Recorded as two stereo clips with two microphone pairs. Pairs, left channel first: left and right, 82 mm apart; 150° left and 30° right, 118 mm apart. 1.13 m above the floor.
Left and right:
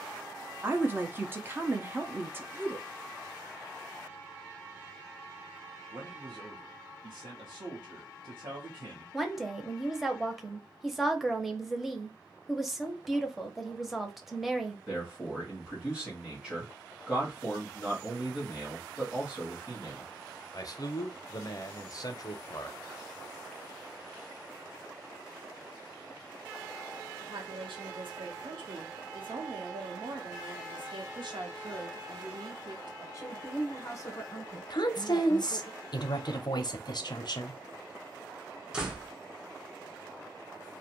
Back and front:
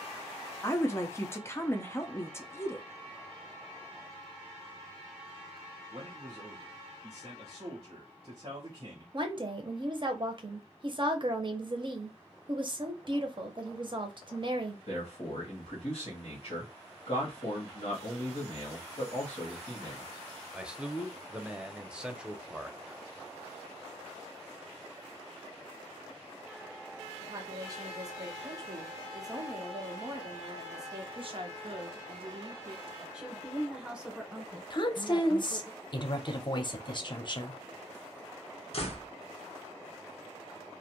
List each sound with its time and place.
0.6 s a woman speaking: 150° right, 0.5 m
5.9 s a man speaking: 85° right, 0.8 m
9.1 s a woman speaking: 5° right, 0.6 m
14.9 s a man speaking: 175° right, 1.2 m
20.5 s a man speaking: 55° left, 0.5 m
27.2 s a woman speaking: 90° right, 0.9 m
31.1 s a woman speaking: 70° right, 0.6 m
33.1 s a woman speaking: 55° left, 0.7 m
34.7 s a woman speaking: 110° left, 0.5 m
38.7 s a door slam: 175° right, 0.6 m